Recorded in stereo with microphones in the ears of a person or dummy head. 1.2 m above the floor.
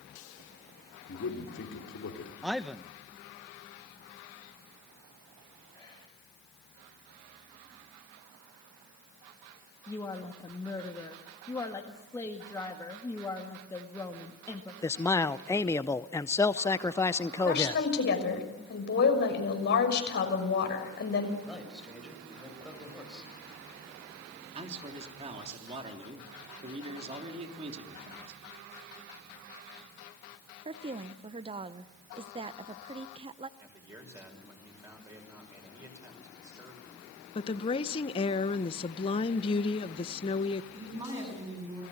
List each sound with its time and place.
1.1 s a man speaking: 75° left (ahead or behind), 3.5 m
2.4 s a man speaking: centre (ahead or behind), 0.8 m
5.7 s whispering: 10° left (ahead or behind), 3 m
9.9 s a woman speaking: 10° left (ahead or behind), 1.6 m
14.8 s a man speaking: 15° left (ahead or behind), 0.6 m
17.4 s a woman speaking: 65° left (ahead or behind), 6 m
21.4 s a man speaking: centre (ahead or behind), 7 m
24.6 s a man speaking: 30° right (ahead or behind), 3.5 m
30.6 s a woman speaking: 30° right (ahead or behind), 0.9 m
33.6 s a man speaking: 20° right (ahead or behind), 5 m
37.4 s a woman speaking: 35° left (ahead or behind), 1.0 m
40.7 s a woman speaking: 30° right (ahead or behind), 7.5 m